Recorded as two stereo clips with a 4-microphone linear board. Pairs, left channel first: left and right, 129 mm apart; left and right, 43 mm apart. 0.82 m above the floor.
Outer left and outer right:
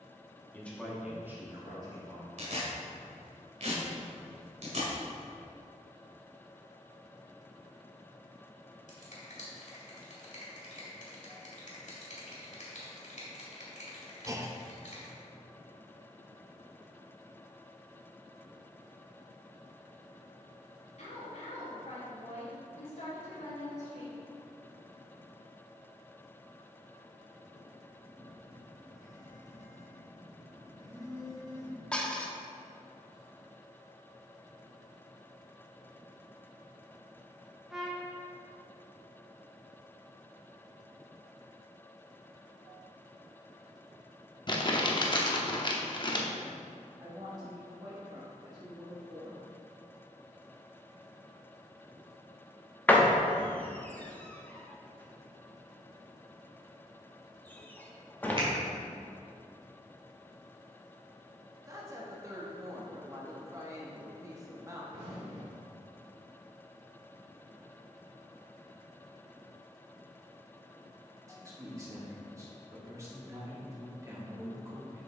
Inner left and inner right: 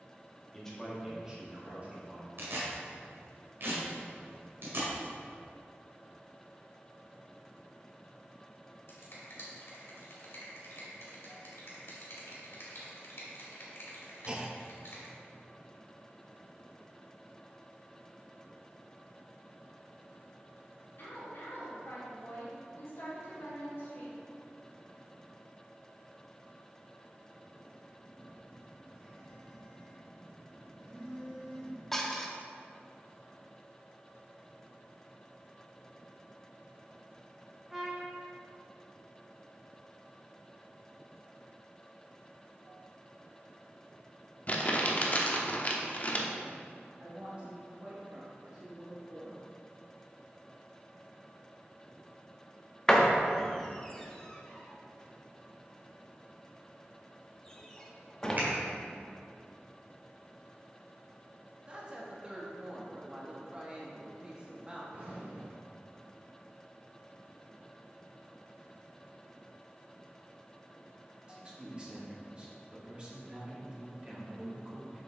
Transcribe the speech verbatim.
Inch by inch he crouched upon the floor. Ow, ow, cried the boy, and started to run in the street. I want to be quite frank with you, little girl. That's at the third corner of my little triangular piece of mountain. Excuse me, Severus, but there are some valuable downloadable coordinates.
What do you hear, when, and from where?
0.5 s a man speaking: 15° left (ahead or behind), 1.5 m; by 2.3 s 40° right (ahead or behind), 2.5 m
2.4 s tearing paper: 60° right (ahead or behind), 2 m
8.9 s a finger snap: 65° left (ahead or behind), 2 m
14.3 s a clunk: 25° right (ahead or behind), 0.5 m
21.0 s a woman speaking: 65° left (ahead or behind), 2.5 m
27.9 s a phone buzzing: centre (ahead or behind), 1.7 m
31.9 s dishes clattering: 10° left (ahead or behind), 0.7 m
37.7 s a trumpet: centre (ahead or behind), 1.1 m
44.5 s crumpling: 35° left (ahead or behind), 0.8 m
47.0 s a woman speaking: 30° right (ahead or behind), 1.3 m
52.9 s a door slam: 15° left (ahead or behind), 0.8 m
58.4 s a finger snap: 45° right (ahead or behind), 2.0 m
61.7 s a woman speaking: 25° right (ahead or behind), 1.3 m
64.9 s an explosion: 30° right (ahead or behind), 2.5 m
71.3 s a man speaking: 25° right (ahead or behind), 1.9 m